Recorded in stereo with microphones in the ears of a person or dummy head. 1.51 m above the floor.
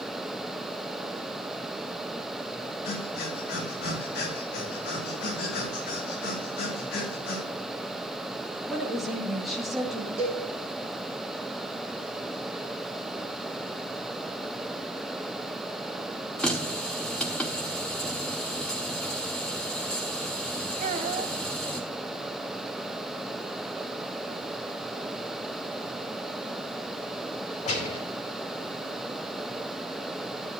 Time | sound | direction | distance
2.9 | breathing | 55° left (ahead or behind) | 2.5 m
8.7 | a woman speaking | centre (ahead or behind) | 2.5 m
10.2 | a cowbell | 35° right (ahead or behind) | 4.5 m
16.4 | a running tap | 5° left (ahead or behind) | 1.6 m
20.8 | a child speaking | 45° right (ahead or behind) | 1.4 m
27.7 | a gunshot | 40° left (ahead or behind) | 2.5 m